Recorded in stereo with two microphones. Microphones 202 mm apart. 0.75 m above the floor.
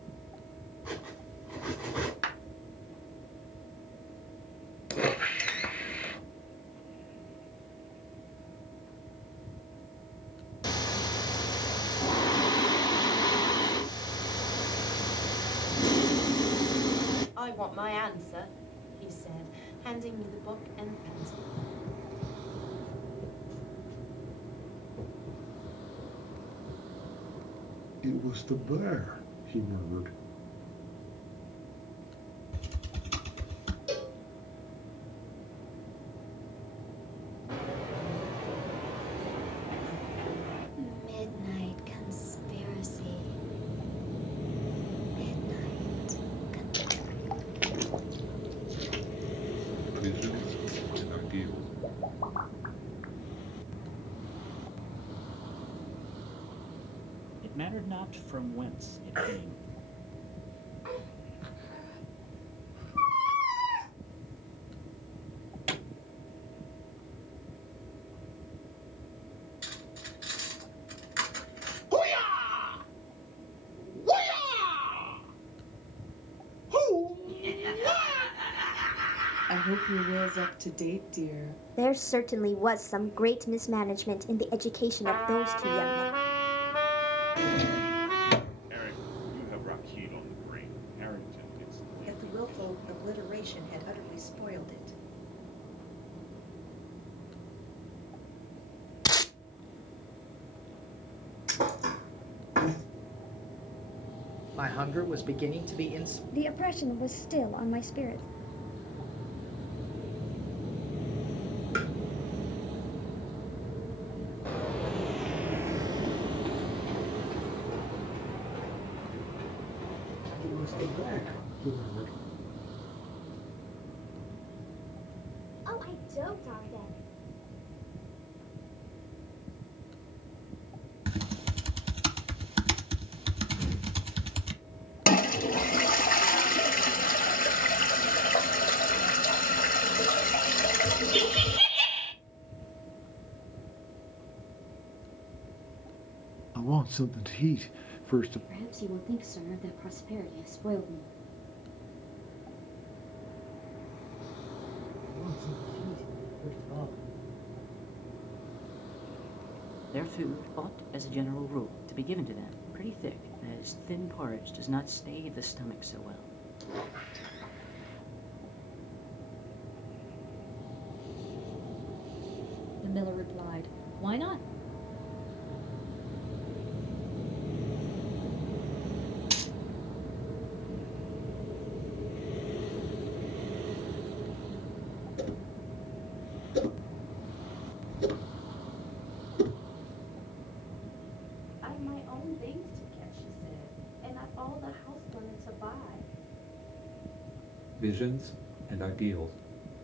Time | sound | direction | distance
0.8 | cutlery clinking | 5° right (ahead or behind) | 4.5 m
2.2 | a clap | 65° right (ahead or behind) | 1.6 m
4.9 | a squeak | 5° left (ahead or behind) | 1.1 m
10.6 | breathing | 20° left (ahead or behind) | 0.7 m
17.4 | a woman speaking | 5° right (ahead or behind) | 2.5 m
21.2 | running footsteps | 20° left (ahead or behind) | 1.2 m
28.0 | a man speaking | 65° right (ahead or behind) | 1.5 m
32.5 | typing on a keyboard | 30° right (ahead or behind) | 5.5 m
33.9 | a cowbell | 25° right (ahead or behind) | 3 m
37.5 | footsteps | 15° right (ahead or behind) | 5.5 m
40.8 | whispering | centre (ahead or behind) | 1.7 m
46.7 | footsteps | 25° left (ahead or behind) | 0.8 m
50.0 | a man speaking | 70° right (ahead or behind) | 1.1 m
51.8 | a pop | 45° left (ahead or behind) | 0.7 m
57.4 | a man speaking | 35° right (ahead or behind) | 0.8 m
59.1 | a baby crying | 5° right (ahead or behind) | 3.5 m
65.7 | a clap | 35° right (ahead or behind) | 2.5 m
69.6 | cutlery clinking | 75° right (ahead or behind) | 2 m
71.9 | a shout | 20° right (ahead or behind) | 1.9 m
77.3 | laughter | 20° right (ahead or behind) | 3.5 m
79.5 | a woman speaking | 40° right (ahead or behind) | 1.5 m
81.8 | a woman speaking | 15° left (ahead or behind) | 0.6 m
85.0 | a trumpet | 20° right (ahead or behind) | 3.5 m
87.4 | a drawer | 55° left (ahead or behind) | 0.6 m
88.7 | a man speaking | 50° right (ahead or behind) | 1.4 m
92.1 | a woman speaking | 50° right (ahead or behind) | 2.5 m
99.0 | tape being pulled | 20° left (ahead or behind) | 0.6 m
101.5 | a thud | 40° right (ahead or behind) | 3.5 m
104.6 | a man speaking | 10° right (ahead or behind) | 0.9 m
106.3 | a woman speaking | 40° left (ahead or behind) | 0.6 m
111.8 | tapping | 80° right | 1.4 m
114.5 | footsteps | 10° left (ahead or behind) | 1.4 m
120.4 | a man speaking | 10° right (ahead or behind) | 5.5 m
125.7 | a woman speaking | 20° right (ahead or behind) | 3 m
131.1 | typing on a keyboard | 30° right (ahead or behind) | 0.7 m
133.5 | a thud | centre (ahead or behind) | 4 m
135.1 | a toilet flushing | 45° left (ahead or behind) | 0.7 m
141.1 | laughter | 30° right (ahead or behind) | 1.1 m
146.6 | a man speaking | 5° left (ahead or behind) | 0.6 m
148.5 | a woman speaking | 10° right (ahead or behind) | 1.3 m
155.1 | a man speaking | 5° right (ahead or behind) | 2 m
159.9 | a man speaking | 10° left (ahead or behind) | 0.7 m
166.6 | a squeak | centre (ahead or behind) | 4 m
172.8 | a woman speaking | 25° right (ahead or behind) | 1.0 m
179.3 | a dropped coin | 30° right (ahead or behind) | 0.7 m
185.2 | a whoosh | 65° right (ahead or behind) | 2.5 m
191.6 | a woman speaking | 15° right (ahead or behind) | 4.5 m
197.8 | a man speaking | 15° right (ahead or behind) | 1.1 m